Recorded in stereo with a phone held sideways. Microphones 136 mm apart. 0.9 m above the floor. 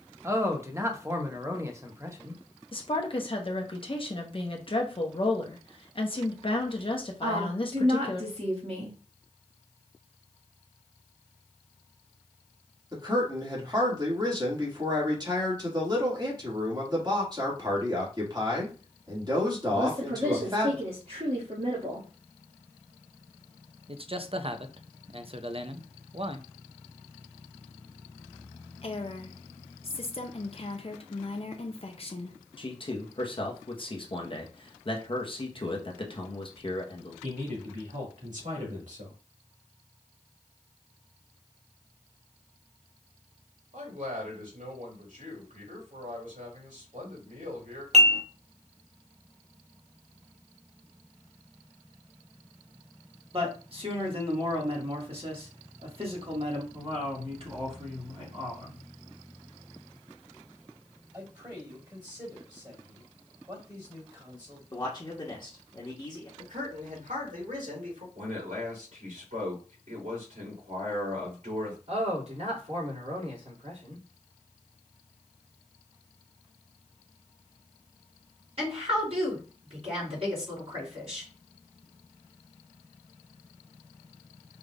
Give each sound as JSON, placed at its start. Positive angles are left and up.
{"t": 0.2, "sound": "a man speaking", "side_deg": -20, "distance_m": 0.9}
{"t": 2.7, "sound": "a woman speaking", "side_deg": 40, "distance_m": 1.0}
{"t": 7.2, "sound": "a woman speaking", "side_deg": -50, "distance_m": 1.8}
{"t": 12.9, "sound": "a man speaking", "side_deg": -30, "distance_m": 2.0}
{"t": 19.8, "sound": "a woman speaking", "side_deg": -50, "distance_m": 1.9}
{"t": 23.9, "sound": "a man speaking", "side_deg": -45, "distance_m": 0.5}
{"t": 28.8, "sound": "a woman speaking", "side_deg": 45, "distance_m": 0.6}
{"t": 32.6, "sound": "a man speaking", "side_deg": 40, "distance_m": 1.0}
{"t": 37.2, "sound": "a man speaking", "side_deg": -70, "distance_m": 2.0}
{"t": 43.7, "sound": "a man speaking", "side_deg": -75, "distance_m": 3.0}
{"t": 47.9, "sound": "dishes clattering", "side_deg": -55, "distance_m": 0.9}
{"t": 53.3, "sound": "a man speaking", "side_deg": -45, "distance_m": 1.7}
{"t": 56.7, "sound": "a woman speaking", "side_deg": -40, "distance_m": 2.5}
{"t": 61.1, "sound": "a man speaking", "side_deg": -35, "distance_m": 3.0}
{"t": 64.7, "sound": "a man speaking", "side_deg": 25, "distance_m": 1.1}
{"t": 66.4, "sound": "a man speaking", "side_deg": -75, "distance_m": 2.5}
{"t": 68.2, "sound": "a man speaking", "side_deg": -70, "distance_m": 3.0}
{"t": 71.9, "sound": "a man speaking", "side_deg": -55, "distance_m": 2.5}
{"t": 78.6, "sound": "a woman speaking", "side_deg": -50, "distance_m": 3.0}